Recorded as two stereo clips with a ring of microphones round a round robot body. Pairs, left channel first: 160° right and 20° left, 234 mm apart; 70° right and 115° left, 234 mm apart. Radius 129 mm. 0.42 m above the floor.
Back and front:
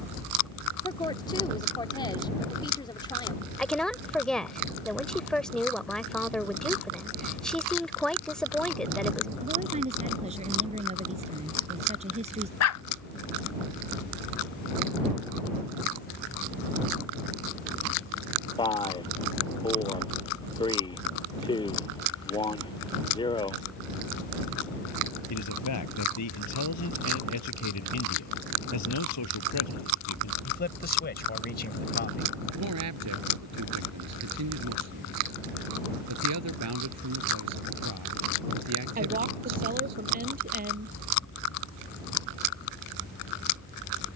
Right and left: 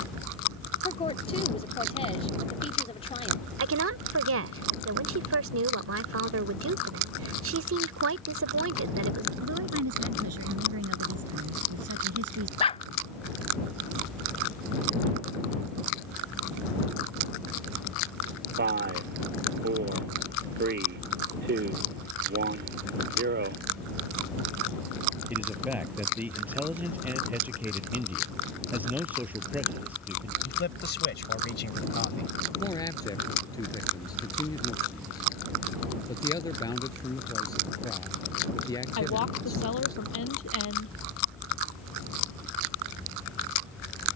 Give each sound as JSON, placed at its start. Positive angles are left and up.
{"t": 0.8, "sound": "a woman speaking", "azimuth_deg": -105}
{"t": 3.6, "sound": "a woman speaking", "azimuth_deg": 115}
{"t": 9.4, "sound": "a woman speaking", "azimuth_deg": 85}
{"t": 12.6, "sound": "a dog barking", "azimuth_deg": -135}
{"t": 18.6, "sound": "a man speaking", "azimuth_deg": 140}
{"t": 25.3, "sound": "a man speaking", "azimuth_deg": -165}
{"t": 30.4, "sound": "a man speaking", "azimuth_deg": -110}
{"t": 32.5, "sound": "a man speaking", "azimuth_deg": 10}
{"t": 39.0, "sound": "a woman speaking", "azimuth_deg": -35}